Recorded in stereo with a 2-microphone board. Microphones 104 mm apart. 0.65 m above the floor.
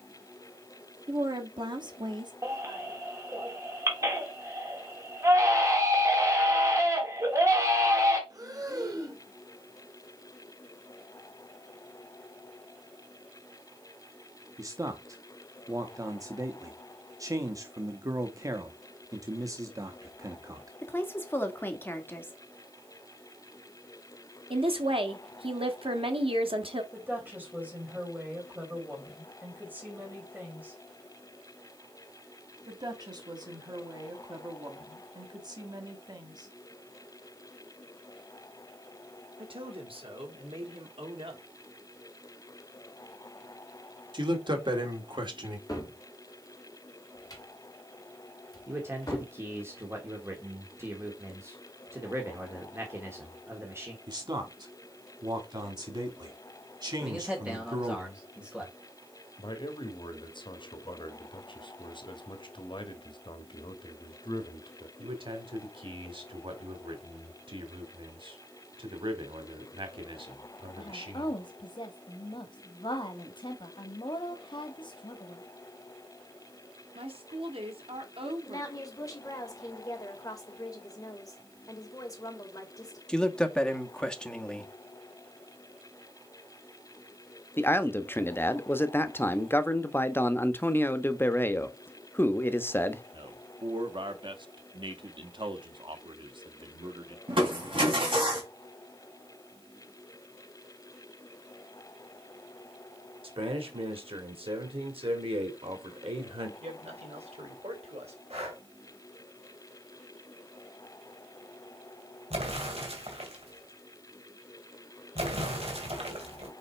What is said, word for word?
People wear blouse waist. He stopped, walked on sedately, changed from the girl Carol into Missus Doctor Pennicott. The place was full of quaint characters. In this way, he lived for many years until... The Duchess was in her way a clever woman, and could see many things. The Duchess was in her way a clever woman, and could see many things. I told him so, and made him own up. She looked up at him, questioning. You attend to the keys, to what you have written, to your movements, to the ribbon or the mechanism of the machine. He stopped, walked on sedately, changed Putting his head down on his arms, he slept. By every word that Sancho uttered, the Duchess was as much delighted as Don Quixote was driven to death. You attend to the keys, to what you have written, to your movements, to the ribbon or the mechanism of the machine. I always possessed the most violent temper a mortal had to struggle with. My school days are over. The mountaineer's bushy brows came together across the bridge of his nose, and his voice rumbled like distant... She looked up at him questioningly. The island of Trinidad was at that time governed by Don Antonio de Berreo, who, it is said... No, four of our best native intelligence operatives have been murdered in... Spanish minister in seventeen seventy-eight offered eight hundred... You have nothing else to report to us.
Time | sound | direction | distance
1.1 | a woman speaking | 45° right (ahead or behind) | 1.3 m
2.4 | a baby crying | 30° right (ahead or behind) | 1.6 m
8.3 | breathing | 35° right (ahead or behind) | 1.0 m
14.6 | a man speaking | 30° right (ahead or behind) | 0.7 m
20.8 | a woman speaking | 20° left (ahead or behind) | 1.3 m
24.5 | a woman speaking | 60° right (ahead or behind) | 1.4 m
26.9 | a woman speaking | 15° right (ahead or behind) | 3.5 m
32.7 | a woman speaking | 40° right (ahead or behind) | 1.5 m
39.4 | a man speaking | 60° right (ahead or behind) | 1.9 m
44.1 | a man speaking | 50° right (ahead or behind) | 1.5 m
45.7 | a cupboard door | 35° left (ahead or behind) | 2.5 m
48.7 | a man speaking | 25° right (ahead or behind) | 1.2 m
54.1 | a man speaking | 40° right (ahead or behind) | 1.8 m
57.0 | a man speaking | 10° right (ahead or behind) | 3 m
59.4 | a man speaking | 50° left (ahead or behind) | 1.2 m
65.0 | a man speaking | 55° right (ahead or behind) | 1.6 m
70.8 | a woman speaking | 50° left (ahead or behind) | 1.0 m
77.0 | a woman speaking | 65° right (ahead or behind) | 1.7 m
78.5 | a woman speaking | 35° left (ahead or behind) | 2 m
83.1 | a man speaking | 5° left (ahead or behind) | 0.9 m
87.6 | a man speaking | 20° left (ahead or behind) | 0.6 m
93.1 | a man speaking | 50° right (ahead or behind) | 1.0 m
97.3 | crushing | 55° right (ahead or behind) | 3 m
103.2 | a man speaking | 65° right (ahead or behind) | 1.6 m
106.6 | a man speaking | 75° right (ahead or behind) | 2.5 m
108.3 | breathing | 75° right (ahead or behind) | 2.5 m
112.3 | an explosion | 70° right (ahead or behind) | 2 m